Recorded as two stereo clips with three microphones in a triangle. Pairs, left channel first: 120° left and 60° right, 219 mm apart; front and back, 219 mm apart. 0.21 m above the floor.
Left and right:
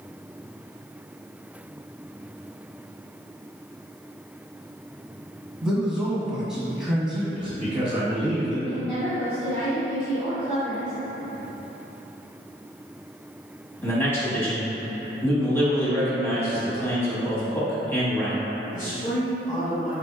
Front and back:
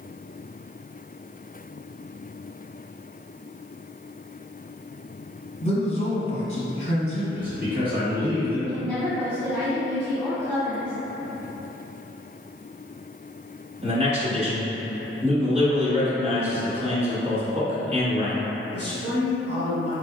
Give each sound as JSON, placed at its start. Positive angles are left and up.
{"t": 5.6, "sound": "a man speaking", "azimuth_deg": 25, "distance_m": 1.1}
{"t": 7.3, "sound": "a man speaking", "azimuth_deg": -105, "distance_m": 1.8}
{"t": 8.7, "sound": "a woman speaking", "azimuth_deg": -75, "distance_m": 1.2}
{"t": 13.8, "sound": "a man speaking", "azimuth_deg": -170, "distance_m": 1.2}
{"t": 18.7, "sound": "a man speaking", "azimuth_deg": 150, "distance_m": 1.9}